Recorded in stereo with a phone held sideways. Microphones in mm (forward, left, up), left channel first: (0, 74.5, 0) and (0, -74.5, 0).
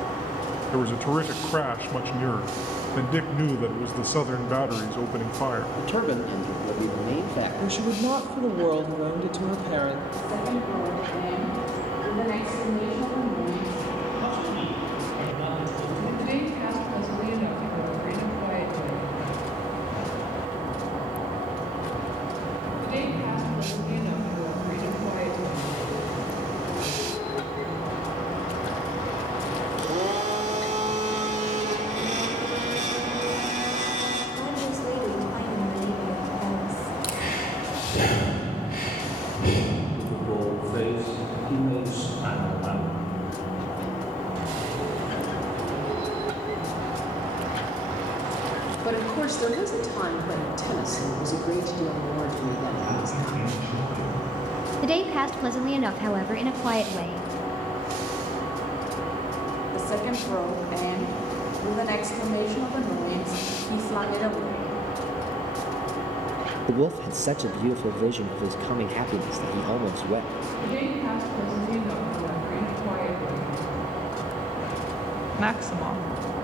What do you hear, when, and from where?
0.7 s a man speaking: 10° left (ahead or behind), 0.6 m
5.8 s a man speaking: 45° left (ahead or behind), 1.2 m
7.6 s a woman speaking: 40° right (ahead or behind), 1.0 m
10.1 s a woman speaking: 10° left (ahead or behind), 2.5 m
14.2 s a man speaking: 55° right (ahead or behind), 5.5 m
16.2 s a woman speaking: 80° right, 4 m
22.8 s a woman speaking: 60° right (ahead or behind), 4 m
29.8 s a blender: 50° right (ahead or behind), 1.5 m
34.4 s a woman speaking: 20° left (ahead or behind), 3 m
37.0 s breathing: 75° left (ahead or behind), 1.9 m
40.0 s a man speaking: 20° left (ahead or behind), 2 m
42.2 s a man speaking: 10° right (ahead or behind), 5 m
48.8 s a woman speaking: 25° left (ahead or behind), 1.8 m
52.8 s a man speaking: 80° right, 6 m
54.8 s a woman speaking: 5° right (ahead or behind), 0.9 m
59.7 s a woman speaking: 20° left (ahead or behind), 1.9 m
66.7 s a man speaking: 55° right (ahead or behind), 0.6 m
70.6 s a woman speaking: 10° right (ahead or behind), 4 m
75.4 s a woman speaking: 5° right (ahead or behind), 0.7 m